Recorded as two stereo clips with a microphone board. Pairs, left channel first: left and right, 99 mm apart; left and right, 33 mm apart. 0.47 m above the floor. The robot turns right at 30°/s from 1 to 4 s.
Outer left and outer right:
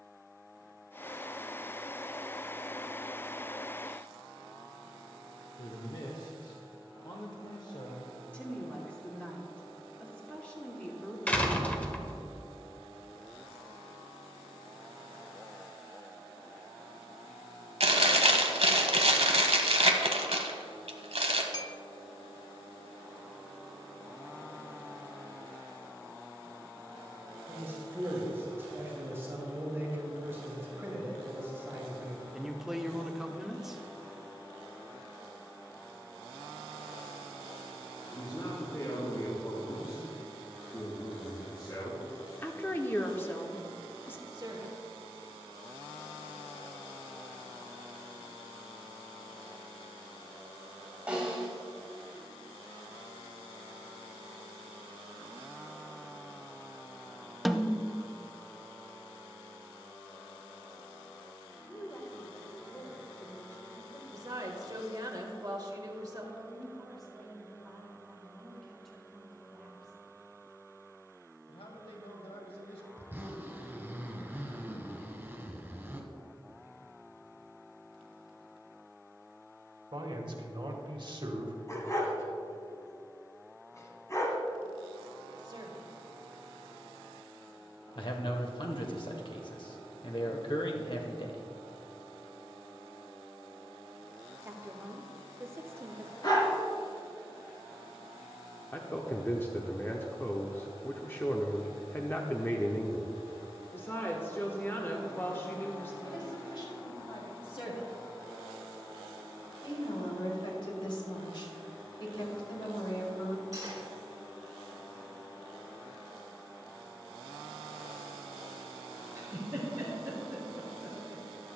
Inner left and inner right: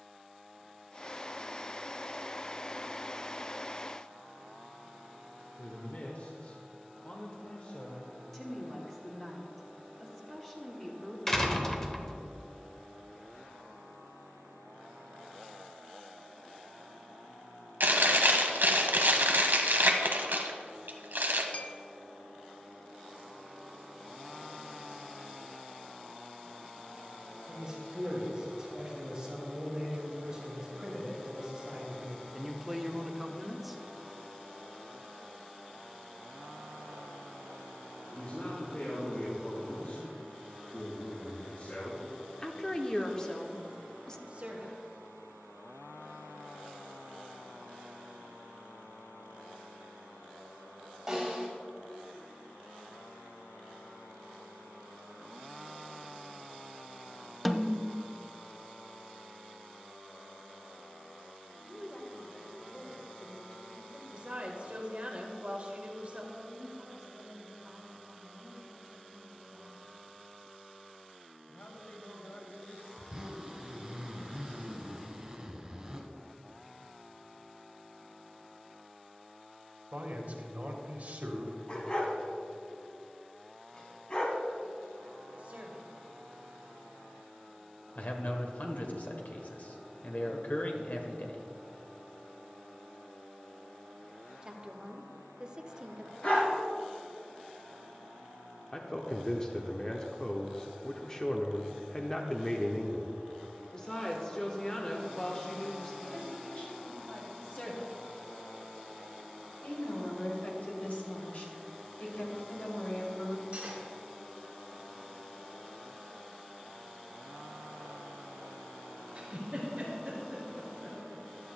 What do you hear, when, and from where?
5.6 s a man speaking: 45° left (ahead or behind), 1.1 m
8.3 s a woman speaking: 15° left (ahead or behind), 1.1 m
11.3 s a door slam: 15° left (ahead or behind), 1.2 m
17.8 s chewing: 80° right, 1.1 m
21.5 s a clink: 40° left (ahead or behind), 0.6 m
27.5 s a man speaking: 25° right (ahead or behind), 2.5 m
32.3 s a man speaking: 5° right (ahead or behind), 0.8 m
38.1 s a man speaking: 55° left (ahead or behind), 4 m
42.4 s a woman speaking: 25° left (ahead or behind), 0.9 m
44.3 s a woman speaking: 45° right (ahead or behind), 2.5 m
51.1 s a snare drum: 15° right (ahead or behind), 3 m
57.5 s a snare drum: centre (ahead or behind), 0.5 m
61.6 s a woman speaking: 30° left (ahead or behind), 1.6 m
64.1 s a woman speaking: 40° right (ahead or behind), 1.7 m
66.3 s a woman speaking: 5° left (ahead or behind), 3.5 m
71.5 s a man speaking: 70° left (ahead or behind), 1.9 m
73.0 s a zipper: 20° right (ahead or behind), 1.6 m
79.9 s a man speaking: 55° right (ahead or behind), 1.6 m
81.7 s a dog barking: 30° left (ahead or behind), 1.7 m
85.4 s a woman speaking: 50° right (ahead or behind), 2.5 m
88.0 s a man speaking: 55° left (ahead or behind), 1.4 m
94.4 s a woman speaking: 25° right (ahead or behind), 0.9 m
96.2 s a dog barking: 45° left (ahead or behind), 3.5 m
98.7 s a man speaking: 20° left (ahead or behind), 0.8 m
103.7 s a woman speaking: 25° left (ahead or behind), 1.3 m
106.0 s a woman speaking: 50° left (ahead or behind), 3.5 m
107.4 s a woman speaking: 60° left (ahead or behind), 2.5 m
109.6 s a woman speaking: 55° left (ahead or behind), 2.5 m
113.5 s cutlery clinking: 35° right (ahead or behind), 4 m
119.2 s a giggle: 35° right (ahead or behind), 3 m